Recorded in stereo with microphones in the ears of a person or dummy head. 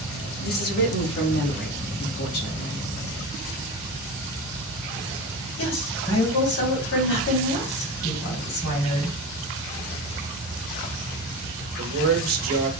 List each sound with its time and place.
0.4 s a woman speaking: 60° left (ahead or behind), 3 m
5.6 s a woman speaking: 85° left, 3 m
11.8 s a man speaking: 70° right (ahead or behind), 0.8 m